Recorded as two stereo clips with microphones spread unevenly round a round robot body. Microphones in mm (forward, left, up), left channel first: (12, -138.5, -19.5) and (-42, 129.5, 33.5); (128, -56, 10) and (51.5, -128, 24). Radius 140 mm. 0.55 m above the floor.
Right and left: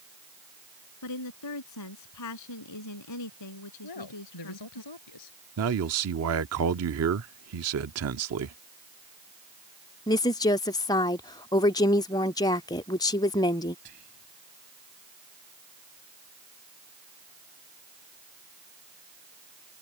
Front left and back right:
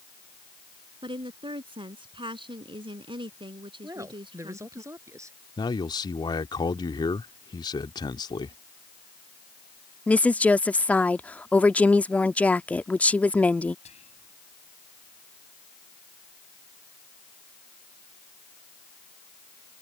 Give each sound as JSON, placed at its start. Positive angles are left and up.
{"t": 1.0, "sound": "a woman speaking", "azimuth_deg": -100}
{"t": 3.8, "sound": "a woman speaking", "azimuth_deg": -75}
{"t": 5.6, "sound": "a man speaking", "azimuth_deg": 70}
{"t": 10.1, "sound": "a woman speaking", "azimuth_deg": -20}
{"t": 13.8, "sound": "whispering", "azimuth_deg": 45}